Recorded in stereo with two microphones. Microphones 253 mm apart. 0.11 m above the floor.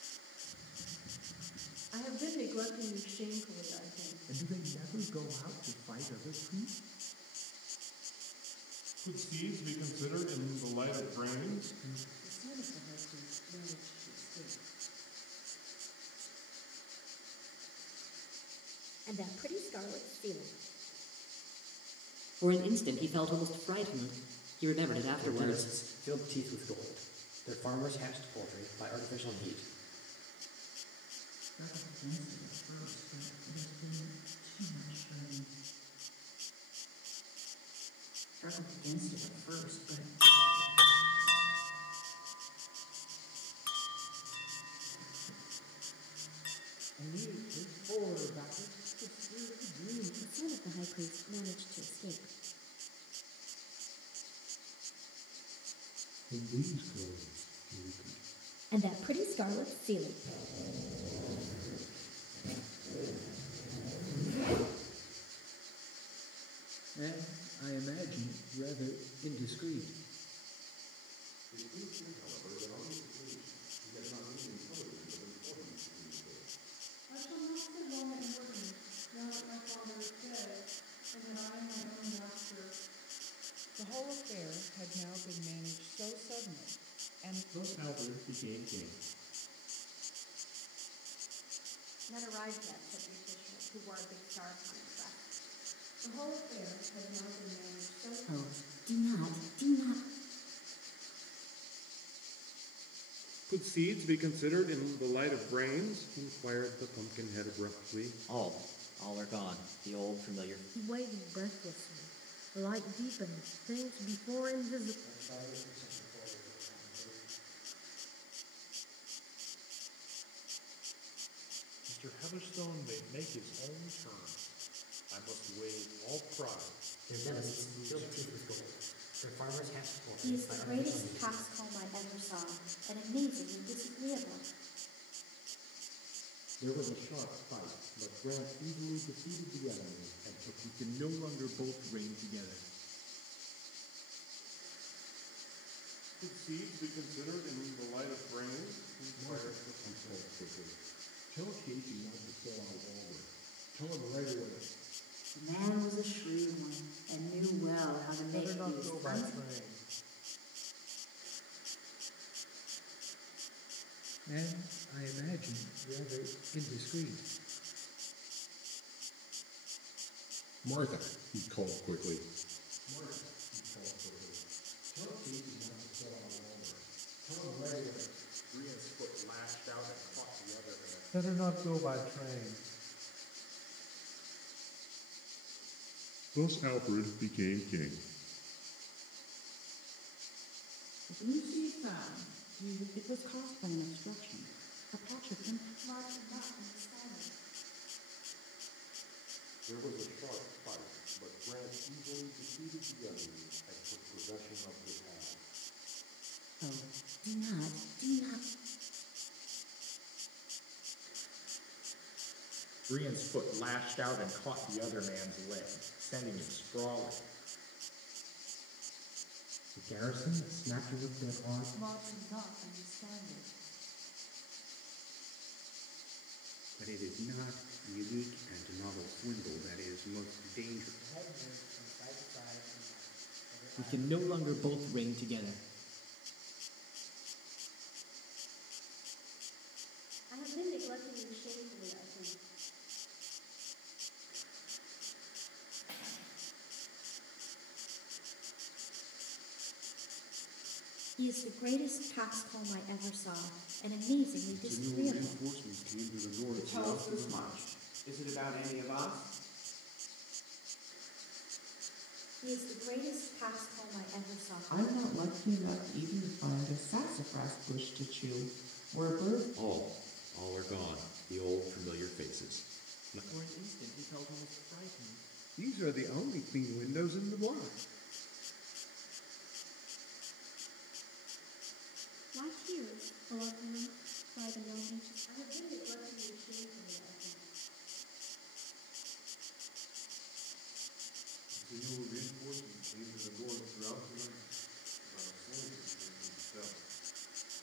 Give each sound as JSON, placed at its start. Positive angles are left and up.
{"t": 0.4, "sound": "tapping", "side_deg": 65, "distance_m": 4.5}
{"t": 1.9, "sound": "a woman speaking", "side_deg": -5, "distance_m": 6.5}
{"t": 4.3, "sound": "a man speaking", "side_deg": -10, "distance_m": 1.7}
{"t": 9.0, "sound": "a man speaking", "side_deg": 65, "distance_m": 4.0}
{"t": 12.2, "sound": "a woman speaking", "side_deg": 10, "distance_m": 6.5}
{"t": 19.1, "sound": "a woman speaking", "side_deg": 10, "distance_m": 2.0}
{"t": 22.4, "sound": "a man speaking", "side_deg": -20, "distance_m": 1.4}
{"t": 25.2, "sound": "a man speaking", "side_deg": 25, "distance_m": 4.0}
{"t": 31.6, "sound": "a woman speaking", "side_deg": 60, "distance_m": 4.5}
{"t": 38.4, "sound": "a woman speaking", "side_deg": 65, "distance_m": 6.5}
{"t": 40.2, "sound": "a chime", "side_deg": 85, "distance_m": 2.0}
{"t": 47.0, "sound": "a man speaking", "side_deg": 30, "distance_m": 3.0}
{"t": 50.2, "sound": "a woman speaking", "side_deg": 15, "distance_m": 1.6}
{"t": 56.3, "sound": "a man speaking", "side_deg": -45, "distance_m": 3.0}
{"t": 58.7, "sound": "a woman speaking", "side_deg": -20, "distance_m": 1.7}
{"t": 60.2, "sound": "a zipper", "side_deg": -35, "distance_m": 9.0}
{"t": 67.0, "sound": "a man speaking", "side_deg": 15, "distance_m": 1.9}
{"t": 71.5, "sound": "a man speaking", "side_deg": -25, "distance_m": 6.0}
{"t": 77.1, "sound": "a woman speaking", "side_deg": 35, "distance_m": 7.0}
{"t": 83.8, "sound": "a woman speaking", "side_deg": 0, "distance_m": 1.9}
{"t": 87.5, "sound": "a man speaking", "side_deg": -45, "distance_m": 3.5}
{"t": 92.1, "sound": "a woman speaking", "side_deg": -5, "distance_m": 6.5}
{"t": 96.0, "sound": "a woman speaking", "side_deg": 10, "distance_m": 9.0}
{"t": 98.3, "sound": "a woman speaking", "side_deg": 55, "distance_m": 3.0}
{"t": 103.5, "sound": "a man speaking", "side_deg": -40, "distance_m": 1.3}
{"t": 108.3, "sound": "a man speaking", "side_deg": 5, "distance_m": 2.0}
{"t": 110.8, "sound": "a woman speaking", "side_deg": -5, "distance_m": 1.2}
{"t": 115.0, "sound": "a man speaking", "side_deg": -10, "distance_m": 8.5}
{"t": 121.9, "sound": "a man speaking", "side_deg": 30, "distance_m": 3.0}
{"t": 127.1, "sound": "a man speaking", "side_deg": 75, "distance_m": 5.0}
{"t": 130.2, "sound": "a woman speaking", "side_deg": -20, "distance_m": 4.5}
{"t": 136.6, "sound": "a man speaking", "side_deg": 55, "distance_m": 3.0}
{"t": 140.6, "sound": "a man speaking", "side_deg": -15, "distance_m": 1.2}
{"t": 146.2, "sound": "a man speaking", "side_deg": 30, "distance_m": 4.0}
{"t": 149.2, "sound": "a man speaking", "side_deg": 30, "distance_m": 2.5}
{"t": 155.3, "sound": "a woman speaking", "side_deg": 75, "distance_m": 4.5}
{"t": 158.3, "sound": "a man speaking", "side_deg": -5, "distance_m": 3.5}
{"t": 164.3, "sound": "a man speaking", "side_deg": 40, "distance_m": 2.0}
{"t": 170.6, "sound": "a man speaking", "side_deg": 25, "distance_m": 1.6}
{"t": 172.9, "sound": "a man speaking", "side_deg": 25, "distance_m": 7.0}
{"t": 178.5, "sound": "a man speaking", "side_deg": 70, "distance_m": 4.5}
{"t": 181.1, "sound": "a man speaking", "side_deg": 0, "distance_m": 2.0}
{"t": 186.3, "sound": "a man speaking", "side_deg": 30, "distance_m": 1.2}
{"t": 191.1, "sound": "a woman speaking", "side_deg": 55, "distance_m": 4.0}
{"t": 192.9, "sound": "a woman speaking", "side_deg": 25, "distance_m": 1.6}
{"t": 195.8, "sound": "a woman speaking", "side_deg": 25, "distance_m": 6.5}
{"t": 199.7, "sound": "a man speaking", "side_deg": 20, "distance_m": 5.5}
{"t": 206.6, "sound": "a woman speaking", "side_deg": 45, "distance_m": 2.0}
{"t": 212.9, "sound": "a man speaking", "side_deg": 5, "distance_m": 1.7}
{"t": 219.8, "sound": "a man speaking", "side_deg": 55, "distance_m": 3.0}
{"t": 221.8, "sound": "a woman speaking", "side_deg": 5, "distance_m": 6.5}
{"t": 226.8, "sound": "a man speaking", "side_deg": -35, "distance_m": 1.6}
{"t": 231.0, "sound": "a man speaking", "side_deg": -25, "distance_m": 9.5}
{"t": 233.8, "sound": "a man speaking", "side_deg": -20, "distance_m": 1.1}
{"t": 240.3, "sound": "a woman speaking", "side_deg": -20, "distance_m": 6.0}
{"t": 245.9, "sound": "cutlery clinking", "side_deg": -10, "distance_m": 8.0}
{"t": 251.2, "sound": "a woman speaking", "side_deg": 40, "distance_m": 2.5}
{"t": 254.5, "sound": "a man speaking", "side_deg": -20, "distance_m": 1.6}
{"t": 256.6, "sound": "a woman speaking", "side_deg": 25, "distance_m": 9.0}
{"t": 262.4, "sound": "a woman speaking", "side_deg": -25, "distance_m": 5.5}
{"t": 264.7, "sound": "a woman speaking", "side_deg": -45, "distance_m": 3.0}
{"t": 269.6, "sound": "a man speaking", "side_deg": -30, "distance_m": 1.8}
{"t": 273.3, "sound": "a man speaking", "side_deg": 55, "distance_m": 3.5}
{"t": 275.6, "sound": "a man speaking", "side_deg": 35, "distance_m": 1.3}
{"t": 282.3, "sound": "a woman speaking", "side_deg": -20, "distance_m": 1.6}
{"t": 285.3, "sound": "a woman speaking", "side_deg": 40, "distance_m": 5.5}
{"t": 291.5, "sound": "a man speaking", "side_deg": 0, "distance_m": 8.0}